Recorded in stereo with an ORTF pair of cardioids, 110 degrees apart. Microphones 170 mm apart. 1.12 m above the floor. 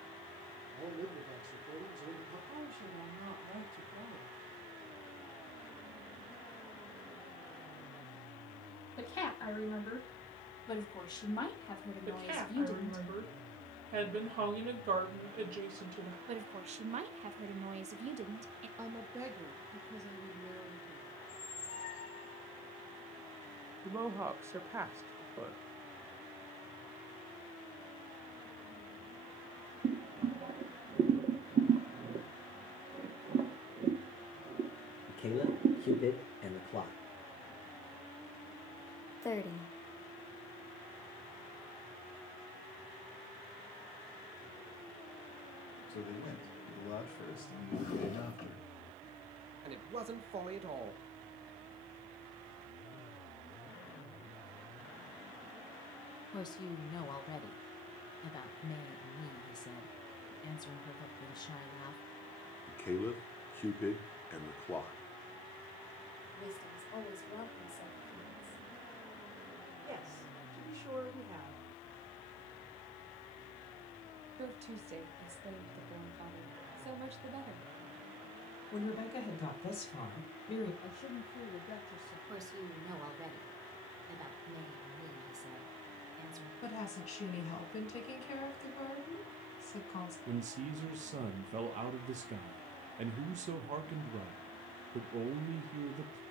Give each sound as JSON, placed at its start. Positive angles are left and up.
{"t": 0.7, "sound": "a man speaking", "azimuth_deg": -40, "distance_m": 1.0}
{"t": 2.5, "sound": "a woman speaking", "azimuth_deg": -60, "distance_m": 1.7}
{"t": 9.0, "sound": "a woman speaking", "azimuth_deg": 30, "distance_m": 1.6}
{"t": 10.7, "sound": "a woman speaking", "azimuth_deg": 25, "distance_m": 1.5}
{"t": 12.1, "sound": "a woman speaking", "azimuth_deg": -65, "distance_m": 1.7}
{"t": 16.3, "sound": "a woman speaking", "azimuth_deg": -45, "distance_m": 0.6}
{"t": 18.8, "sound": "a woman speaking", "azimuth_deg": -20, "distance_m": 0.8}
{"t": 21.2, "sound": "a squeak", "azimuth_deg": 50, "distance_m": 0.6}
{"t": 23.8, "sound": "a woman speaking", "azimuth_deg": -15, "distance_m": 0.5}
{"t": 29.8, "sound": "boiling", "azimuth_deg": -40, "distance_m": 0.6}
{"t": 35.1, "sound": "a man speaking", "azimuth_deg": 45, "distance_m": 0.8}
{"t": 39.2, "sound": "a woman speaking", "azimuth_deg": 15, "distance_m": 0.7}
{"t": 45.9, "sound": "a man speaking", "azimuth_deg": 65, "distance_m": 1.1}
{"t": 47.7, "sound": "a drawer", "azimuth_deg": 55, "distance_m": 1.5}
{"t": 49.6, "sound": "a man speaking", "azimuth_deg": -40, "distance_m": 0.6}
{"t": 56.3, "sound": "a woman speaking", "azimuth_deg": 25, "distance_m": 0.6}
{"t": 62.7, "sound": "a man speaking", "azimuth_deg": 15, "distance_m": 1.0}
{"t": 66.3, "sound": "a woman speaking", "azimuth_deg": 55, "distance_m": 1.5}
{"t": 69.8, "sound": "a woman speaking", "azimuth_deg": -25, "distance_m": 1.1}
{"t": 74.4, "sound": "a woman speaking", "azimuth_deg": -40, "distance_m": 0.9}
{"t": 78.7, "sound": "a woman speaking", "azimuth_deg": 35, "distance_m": 1.7}
{"t": 80.8, "sound": "a woman speaking", "azimuth_deg": 55, "distance_m": 0.8}
{"t": 82.3, "sound": "a woman speaking", "azimuth_deg": -25, "distance_m": 1.0}
{"t": 86.6, "sound": "a woman speaking", "azimuth_deg": 45, "distance_m": 1.8}
{"t": 90.3, "sound": "a man speaking", "azimuth_deg": -50, "distance_m": 0.7}